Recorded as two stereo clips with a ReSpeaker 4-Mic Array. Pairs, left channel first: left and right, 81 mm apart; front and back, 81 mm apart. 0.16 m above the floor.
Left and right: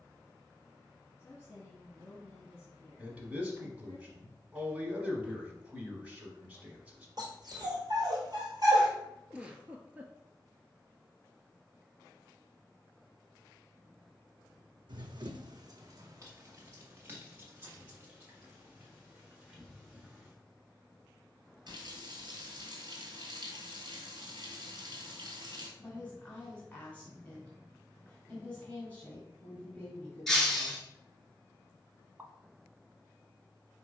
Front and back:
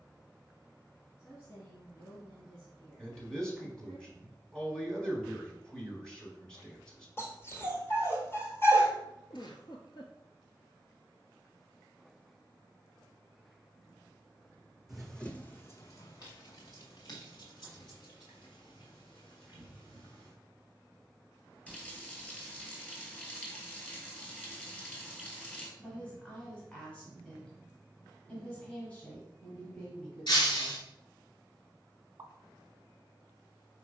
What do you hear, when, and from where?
1.2 s a woman speaking: 40° left, 2.0 m
3.0 s a man speaking: 60° right, 1.1 m
7.2 s a dog barking: 60° right, 1.5 m
9.3 s a giggle: 15° right, 0.7 m
14.9 s running footsteps: 95° right, 0.5 m; by 20.4 s 10° right, 3 m
21.7 s a running tap: 75° right, 1.8 m
25.8 s a woman speaking: 50° left, 1.7 m
30.3 s breaking glass: 5° left, 1.3 m
32.2 s a pop: 165° right, 0.6 m